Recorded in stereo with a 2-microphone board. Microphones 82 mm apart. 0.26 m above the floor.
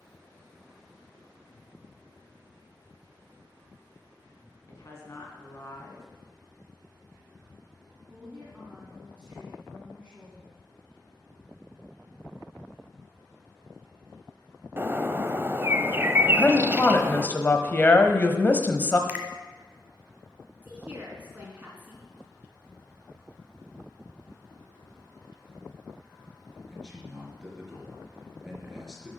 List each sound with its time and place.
4.7 s a woman speaking: 40° left (ahead or behind), 3 m
8.1 s a woman speaking: 15° right (ahead or behind), 2.5 m
14.8 s a bird: 30° right (ahead or behind), 0.5 m
16.3 s a woman speaking: 25° left (ahead or behind), 1.0 m
19.1 s a finger snap: 20° right (ahead or behind), 1.1 m
20.6 s a woman speaking: 20° right (ahead or behind), 3.5 m
26.7 s a man speaking: 5° right (ahead or behind), 4 m